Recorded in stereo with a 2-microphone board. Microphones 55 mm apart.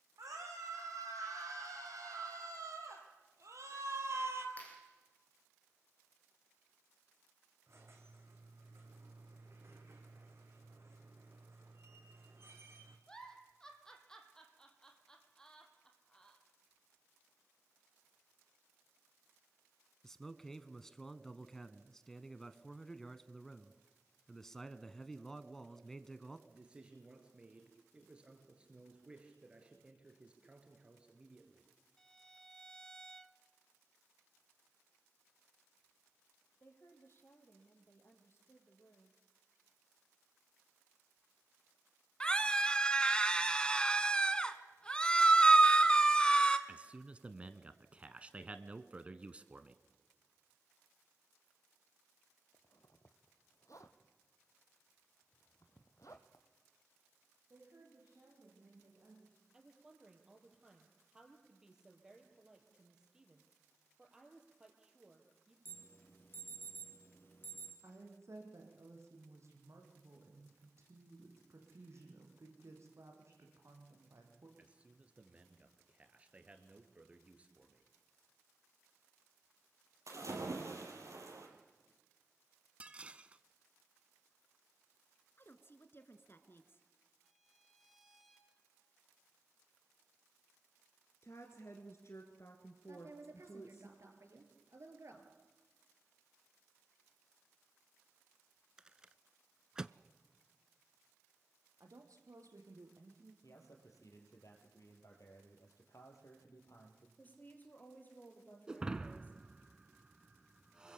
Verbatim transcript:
The smoke came from a strong double cabin standing about four hundred yards from the road, and the sight of the heavy log walls made Dick all... The decision once made, it was Uncle Snow's wish that I should enter his counting house immediately. They heard the shouting and they understood the words. As soon as the men got the cash, they had no further use for me. They heard the shouting and they understood. I was wondering all the time how you could be so very polite to Miss Stevens, for I was quite sure you... I had said that Ellison was remarkable in the continuous profusion of big gifts lavished upon him by Porter. As soon as the men got the cash, they had no further use for me. I don't see what difference that makes. Tad's head was jerked back and forth. Thought there was a passenger dropped off for you. A little girl. I don't suppose we can do anything. He also proceeded to that degree of barbarity as to cause her to be pined. The sleeves were always rolled above the elbows.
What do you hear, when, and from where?
0.2 s a scream: 80° right, 8.5 m; by 4.5 s 50° right (ahead or behind), 4 m
4.6 s a clap: 30° left (ahead or behind), 5.5 m
7.7 s a squeak: 50° right (ahead or behind), 4 m
13.1 s a giggle: 15° left (ahead or behind), 3 m
20.0 s a man speaking: 10° left (ahead or behind), 1.0 m
26.5 s a man speaking: 15° right (ahead or behind), 3 m
32.0 s a violin: 10° left (ahead or behind), 0.6 m
36.6 s a woman speaking: 45° left (ahead or behind), 4 m
42.2 s a scream: 15° left (ahead or behind), 1.4 m
46.7 s a man speaking: 20° right (ahead or behind), 1.2 m
52.5 s a zipper: 65° left (ahead or behind), 1.8 m
57.5 s a woman speaking: 40° right (ahead or behind), 8.5 m
59.5 s a woman speaking: 15° right (ahead or behind), 4 m
65.7 s an alarm: 40° left (ahead or behind), 3 m
67.8 s a woman speaking: 55° right (ahead or behind), 6 m
74.6 s a man speaking: 25° right (ahead or behind), 3 m
80.1 s a splash: 70° right (ahead or behind), 4.5 m
82.8 s dishes clattering: 20° right (ahead or behind), 0.9 m
85.4 s a woman speaking: 40° left (ahead or behind), 1.6 m
87.2 s a violin: centre (ahead or behind), 4 m
91.2 s a woman speaking: 55° left (ahead or behind), 2 m
92.9 s a woman speaking: 55° right (ahead or behind), 3.5 m
98.8 s a rattle: 15° right (ahead or behind), 0.6 m
101.8 s a woman speaking: 75° right (ahead or behind), 4.5 m
103.4 s a man speaking: 70° left (ahead or behind), 4.5 m
107.2 s a woman speaking: 35° left (ahead or behind), 4 m
108.7 s breaking glass: 15° right (ahead or behind), 1.0 m